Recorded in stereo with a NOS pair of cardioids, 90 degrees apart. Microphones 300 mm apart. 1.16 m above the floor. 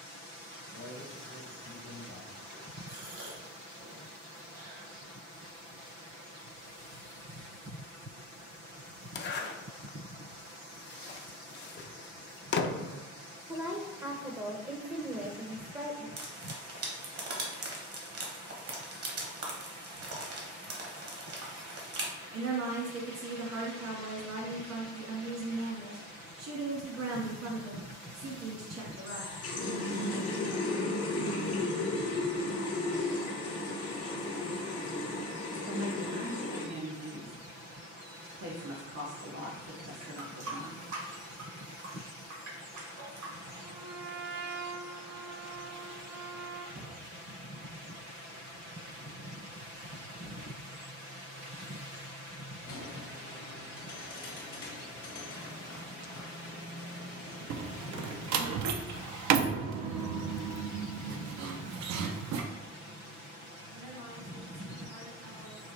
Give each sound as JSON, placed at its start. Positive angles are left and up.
{"t": 0.7, "sound": "a man speaking", "azimuth_deg": 40, "distance_m": 0.9}
{"t": 2.9, "sound": "a gasp", "azimuth_deg": -55, "distance_m": 1.2}
{"t": 9.2, "sound": "a zipper", "azimuth_deg": 40, "distance_m": 0.5}
{"t": 13.5, "sound": "a woman speaking", "azimuth_deg": -10, "distance_m": 0.6}
{"t": 16.2, "sound": "frying", "azimuth_deg": -50, "distance_m": 1.0}
{"t": 22.3, "sound": "a woman speaking", "azimuth_deg": -60, "distance_m": 1.5}
{"t": 29.1, "sound": "a running tap", "azimuth_deg": 55, "distance_m": 0.9}
{"t": 35.6, "sound": "a woman speaking", "azimuth_deg": -70, "distance_m": 2.0}
{"t": 40.0, "sound": "a running tap", "azimuth_deg": -70, "distance_m": 1.2}
{"t": 43.6, "sound": "a trumpet", "azimuth_deg": -40, "distance_m": 0.7}
{"t": 46.8, "sound": "a drawer", "azimuth_deg": -65, "distance_m": 1.9}
{"t": 52.6, "sound": "a squeak", "azimuth_deg": 50, "distance_m": 0.9}
{"t": 57.5, "sound": "a door slam", "azimuth_deg": -70, "distance_m": 0.5}
{"t": 63.7, "sound": "a woman speaking", "azimuth_deg": -65, "distance_m": 1.6}